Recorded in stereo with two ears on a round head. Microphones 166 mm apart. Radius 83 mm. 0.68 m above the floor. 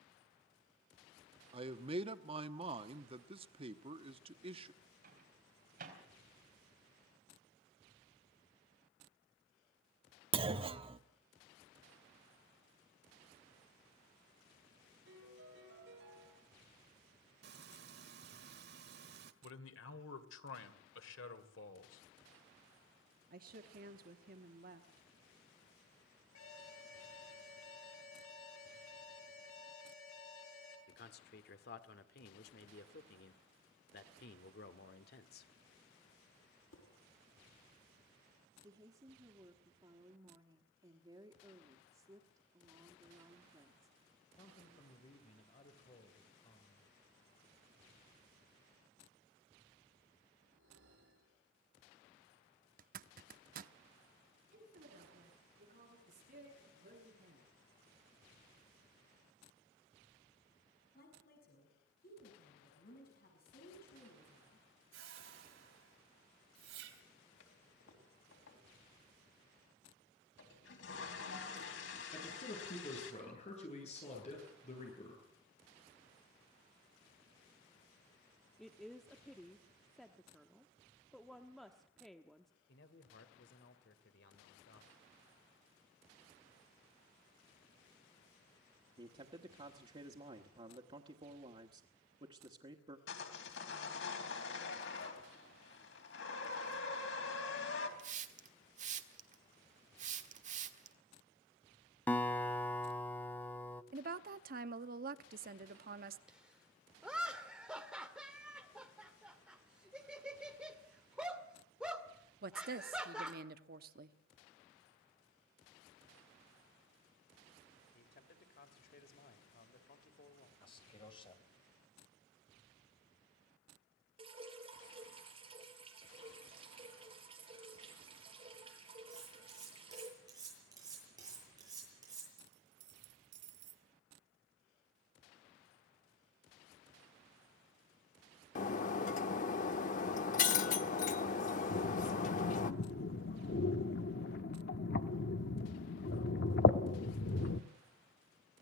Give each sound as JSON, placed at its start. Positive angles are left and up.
{"t": 1.5, "sound": "a man speaking", "side_deg": -30, "distance_m": 0.9}
{"t": 5.0, "sound": "a microwave", "side_deg": -50, "distance_m": 4.0}
{"t": 10.3, "sound": "a clunk", "side_deg": -30, "distance_m": 1.0}
{"t": 15.1, "sound": "a piano", "side_deg": -65, "distance_m": 8.0}
{"t": 17.4, "sound": "frying", "side_deg": -60, "distance_m": 1.7}
{"t": 19.4, "sound": "a man speaking", "side_deg": 75, "distance_m": 2.0}
{"t": 23.3, "sound": "a woman speaking", "side_deg": -50, "distance_m": 1.3}
{"t": 26.3, "sound": "an alarm", "side_deg": 85, "distance_m": 7.5}
{"t": 30.9, "sound": "a man speaking", "side_deg": 55, "distance_m": 1.7}
{"t": 36.7, "sound": "dishes clattering", "side_deg": 80, "distance_m": 5.5}
{"t": 38.6, "sound": "a woman speaking", "side_deg": -20, "distance_m": 1.6}
{"t": 44.4, "sound": "a man speaking", "side_deg": 35, "distance_m": 2.5}
{"t": 50.5, "sound": "a whoosh", "side_deg": -80, "distance_m": 5.0}
{"t": 52.8, "sound": "a zipper", "side_deg": -45, "distance_m": 0.6}
{"t": 54.5, "sound": "a woman speaking", "side_deg": -45, "distance_m": 9.0}
{"t": 61.0, "sound": "a woman speaking", "side_deg": 50, "distance_m": 6.0}
{"t": 64.9, "sound": "a whoosh", "side_deg": -80, "distance_m": 4.0}
{"t": 67.4, "sound": "a toilet flushing", "side_deg": 75, "distance_m": 4.5}
{"t": 72.1, "sound": "a man speaking", "side_deg": 35, "distance_m": 10.0}
{"t": 78.6, "sound": "a woman speaking", "side_deg": 0, "distance_m": 1.1}
{"t": 82.7, "sound": "a man speaking", "side_deg": 65, "distance_m": 2.5}
{"t": 89.0, "sound": "a man speaking", "side_deg": -30, "distance_m": 1.4}
{"t": 93.1, "sound": "sawing", "side_deg": 70, "distance_m": 3.5}
{"t": 98.0, "sound": "a hiss", "side_deg": -40, "distance_m": 1.5}
{"t": 102.1, "sound": "a guitar", "side_deg": 10, "distance_m": 0.8}
{"t": 103.9, "sound": "a woman speaking", "side_deg": -50, "distance_m": 0.9}
{"t": 106.3, "sound": "laughter", "side_deg": -5, "distance_m": 2.0}
{"t": 112.4, "sound": "a woman speaking", "side_deg": -55, "distance_m": 1.1}
{"t": 117.9, "sound": "a man speaking", "side_deg": 55, "distance_m": 2.5}
{"t": 120.6, "sound": "a man speaking", "side_deg": 30, "distance_m": 3.0}
{"t": 124.2, "sound": "dripping", "side_deg": -30, "distance_m": 3.0}
{"t": 129.1, "sound": "cutlery clinking", "side_deg": -20, "distance_m": 8.5}
{"t": 132.4, "sound": "a dropped coin", "side_deg": -65, "distance_m": 3.0}
{"t": 138.6, "sound": "breaking glass", "side_deg": 40, "distance_m": 1.0}
{"t": 141.7, "sound": "breathing", "side_deg": 55, "distance_m": 0.9}